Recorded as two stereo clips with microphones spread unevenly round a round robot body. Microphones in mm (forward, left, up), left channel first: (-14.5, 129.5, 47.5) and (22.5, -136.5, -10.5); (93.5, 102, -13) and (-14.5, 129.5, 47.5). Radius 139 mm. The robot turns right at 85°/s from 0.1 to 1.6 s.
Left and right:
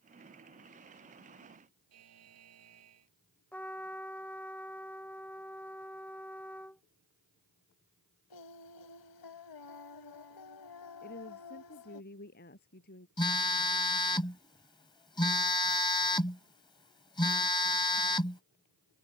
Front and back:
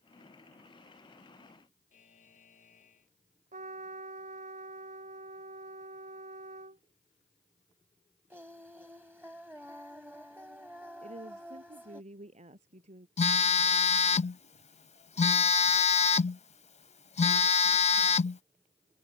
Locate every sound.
1.9 s a buzzer: 45° right
3.5 s a trumpet: straight behind
8.3 s singing: 85° left
11.0 s a woman speaking: 155° left
13.2 s a phone buzzing: 30° left